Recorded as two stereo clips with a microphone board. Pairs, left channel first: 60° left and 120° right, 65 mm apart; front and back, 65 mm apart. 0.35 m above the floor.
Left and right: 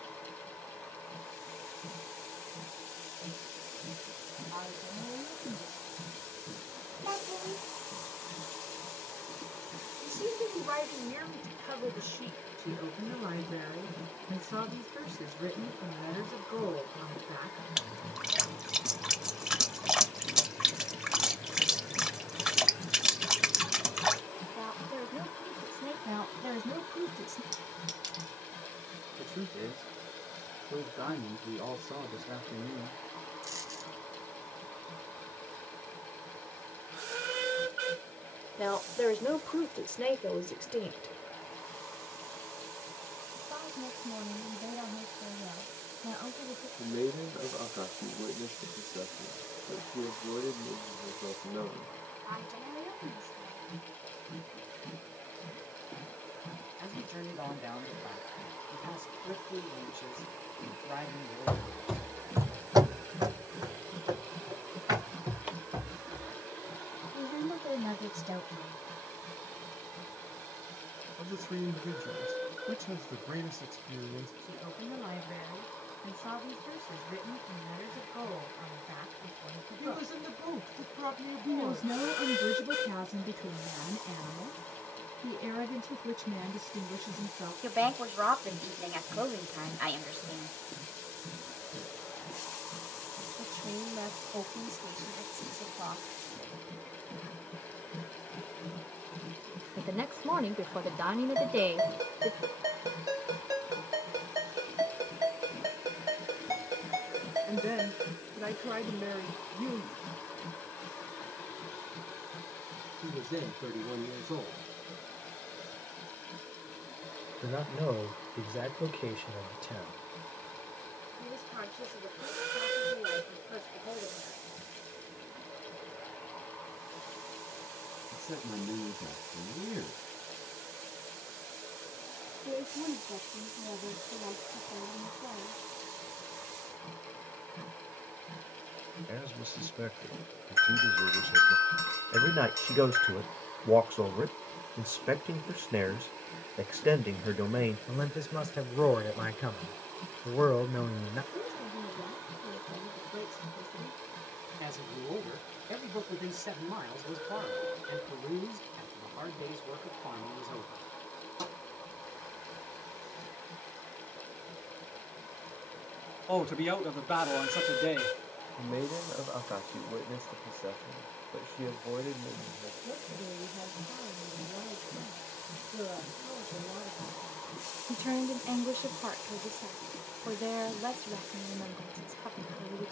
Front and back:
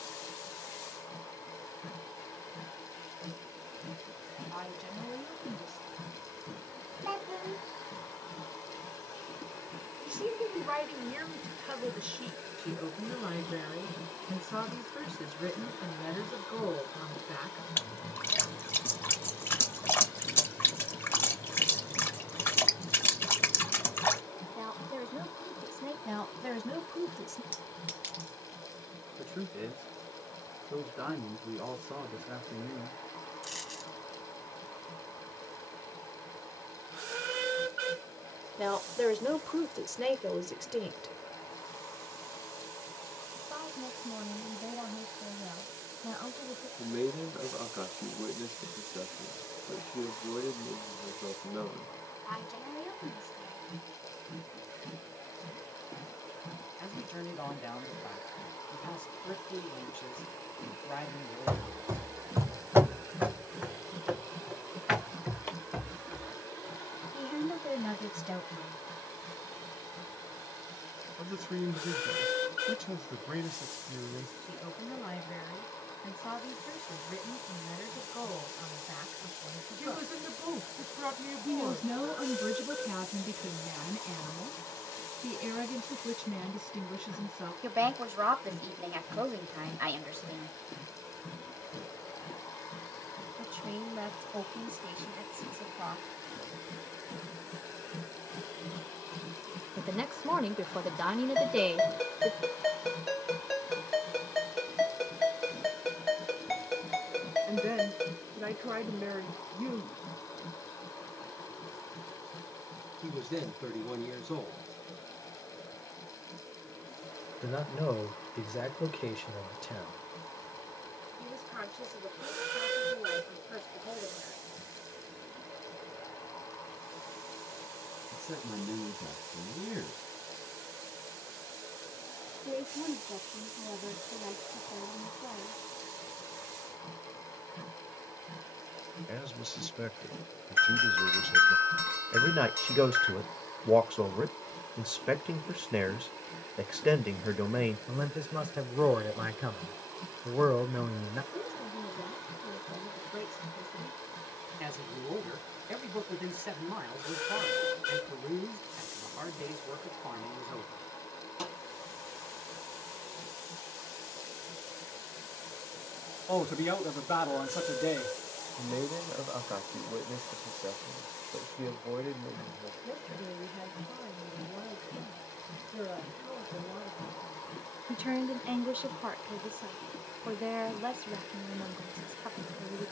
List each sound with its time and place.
4.5 s a woman speaking: 95° right, 3 m
7.0 s a child speaking: 120° right, 1.5 m
10.0 s a woman speaking: 120° right, 1.7 m
12.6 s a woman speaking: 85° right, 4 m
17.8 s a splash: 40° right, 0.7 m
24.6 s a woman speaking: 170° right, 1.2 m
26.1 s a woman speaking: 95° right, 2.5 m
27.5 s a clink: 115° right, 3.5 m
29.2 s a man speaking: 110° right, 3.5 m
33.4 s a dropped coin: 90° right, 1.2 m
38.6 s a woman speaking: 95° left, 1.1 m
43.4 s a woman speaking: 95° right, 2.5 m
46.8 s a man speaking: 105° right, 3 m
52.2 s a woman speaking: 85° right, 2.5 m
56.8 s a man speaking: 65° right, 2.5 m
61.5 s running footsteps: 130° left, 0.9 m; by 66.3 s 95° right, 4 m
65.5 s chopping: 50° right, 1.6 m
67.1 s a woman speaking: 105° right, 1.7 m
71.2 s a man speaking: 105° right, 1.3 m
74.4 s a woman speaking: 70° right, 3 m
79.8 s a woman speaking: 120° right, 3.5 m
81.5 s a woman speaking: 105° right, 3 m
87.6 s a woman speaking: 165° right, 1.6 m
93.4 s a woman speaking: 120° right, 2 m
99.8 s a woman speaking: 120° right, 0.9 m
101.3 s a ringtone: 90° right, 4 m
107.5 s a woman speaking: 145° right, 1.3 m
113.0 s a man speaking: 85° right, 3 m
117.4 s a man speaking: 75° right, 1.0 m
121.2 s a woman speaking: 95° right, 4.5 m
128.1 s a man speaking: 80° right, 5 m
132.4 s a woman speaking: 75° right, 2.5 m
139.1 s a man speaking: 105° right, 0.9 m
140.6 s a doorbell: 130° right, 2 m
142.1 s a man speaking: 115° right, 0.9 m
147.9 s a man speaking: 140° left, 1.0 m
151.3 s a woman speaking: 85° right, 4 m
154.6 s a man speaking: 120° right, 3 m
161.4 s a thud: 95° right, 4.5 m
166.3 s a man speaking: 15° right, 1.6 m
168.6 s a man speaking: 155° right, 1.4 m
172.8 s a woman speaking: 80° right, 4 m
177.9 s a woman speaking: 135° right, 1.2 m